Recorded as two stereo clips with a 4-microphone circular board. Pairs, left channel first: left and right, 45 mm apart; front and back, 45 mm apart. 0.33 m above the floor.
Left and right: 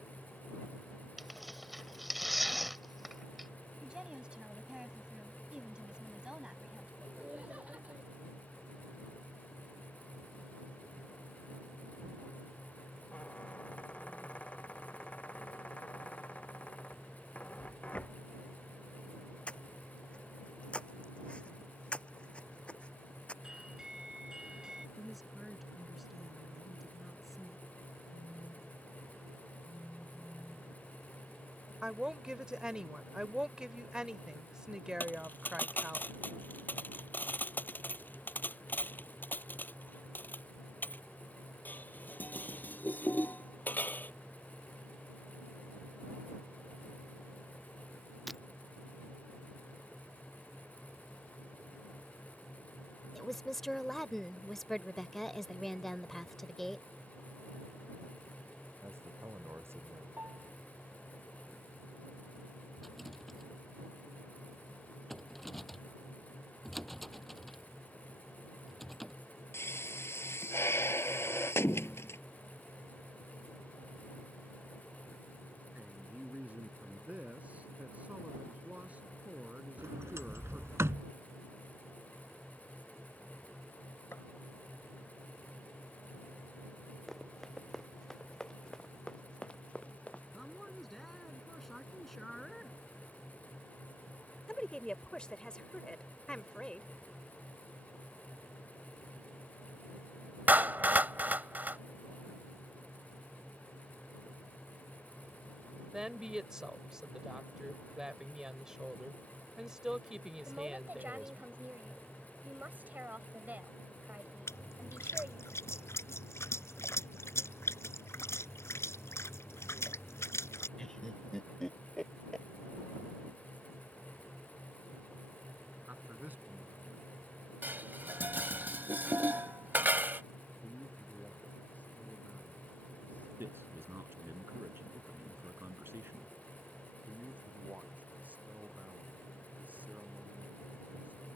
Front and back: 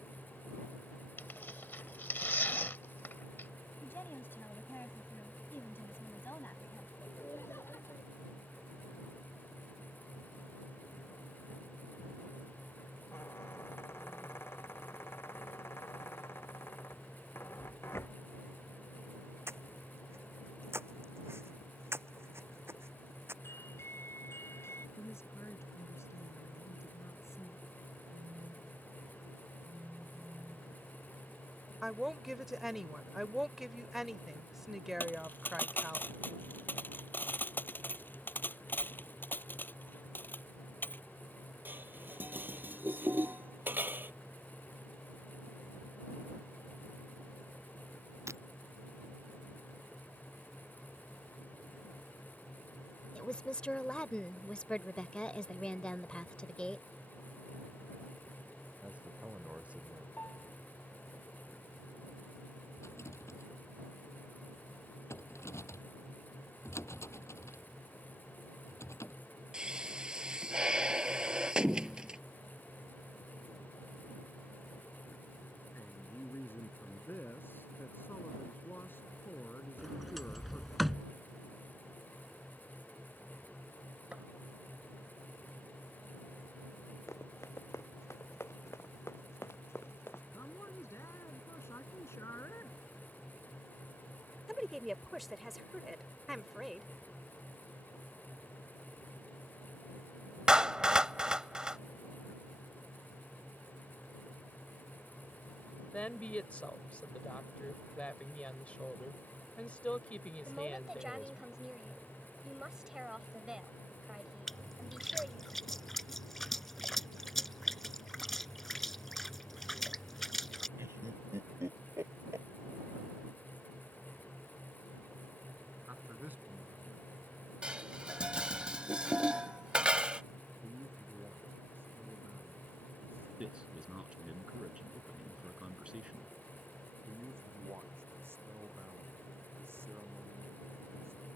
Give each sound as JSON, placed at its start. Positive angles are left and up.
{"t": 1.2, "sound": "tearing paper", "azimuth_deg": 0}
{"t": 3.8, "sound": "a woman speaking", "azimuth_deg": -25}
{"t": 7.0, "sound": "laughter", "azimuth_deg": -30}
{"t": 13.1, "sound": "a squeak", "azimuth_deg": 30}
{"t": 19.5, "sound": "breathing", "azimuth_deg": 155}
{"t": 23.4, "sound": "a doorbell", "azimuth_deg": -15}
{"t": 25.0, "sound": "a woman speaking", "azimuth_deg": 0}
{"t": 28.1, "sound": "a phone buzzing", "azimuth_deg": 140}
{"t": 31.8, "sound": "a woman speaking", "azimuth_deg": -115}
{"t": 35.0, "sound": "a dropped coin", "azimuth_deg": 45}
{"t": 41.6, "sound": "dishes clattering", "azimuth_deg": 135}
{"t": 48.3, "sound": "breaking glass", "azimuth_deg": 180}
{"t": 53.1, "sound": "a woman speaking", "azimuth_deg": 10}
{"t": 58.8, "sound": "a man speaking", "azimuth_deg": -120}
{"t": 60.2, "sound": "a piano", "azimuth_deg": -50}
{"t": 62.8, "sound": "a rattle", "azimuth_deg": 0}
{"t": 69.5, "sound": "a pop", "azimuth_deg": 110}
{"t": 75.8, "sound": "a man speaking", "azimuth_deg": -35}
{"t": 79.8, "sound": "a sliding door", "azimuth_deg": -90}
{"t": 84.1, "sound": "a gunshot", "azimuth_deg": 115}
{"t": 87.1, "sound": "running footsteps", "azimuth_deg": 5}
{"t": 90.3, "sound": "a man speaking", "azimuth_deg": 5}
{"t": 94.5, "sound": "a woman speaking", "azimuth_deg": 95}
{"t": 100.5, "sound": "a clap", "azimuth_deg": -115}
{"t": 105.9, "sound": "a woman speaking", "azimuth_deg": -30}
{"t": 110.5, "sound": "a woman speaking", "azimuth_deg": -110}
{"t": 114.5, "sound": "a splash", "azimuth_deg": 85}
{"t": 120.8, "sound": "laughter", "azimuth_deg": 165}
{"t": 125.8, "sound": "a man speaking", "azimuth_deg": -135}
{"t": 127.6, "sound": "dishes clattering", "azimuth_deg": -120}
{"t": 130.6, "sound": "a man speaking", "azimuth_deg": 140}
{"t": 133.4, "sound": "a man speaking", "azimuth_deg": -115}
{"t": 137.1, "sound": "a man speaking", "azimuth_deg": -145}